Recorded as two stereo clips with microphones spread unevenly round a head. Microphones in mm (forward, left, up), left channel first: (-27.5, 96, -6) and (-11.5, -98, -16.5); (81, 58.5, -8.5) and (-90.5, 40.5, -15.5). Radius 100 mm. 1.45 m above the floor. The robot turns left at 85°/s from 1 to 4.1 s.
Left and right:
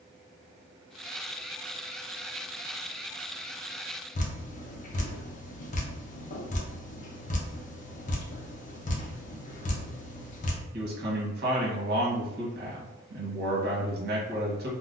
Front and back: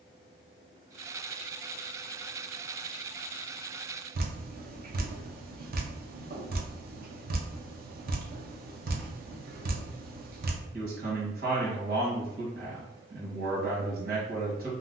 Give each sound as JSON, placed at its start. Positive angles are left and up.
{"t": 4.2, "sound": "dripping", "azimuth_deg": 150, "distance_m": 0.6}
{"t": 10.7, "sound": "a man speaking", "azimuth_deg": -125, "distance_m": 1.2}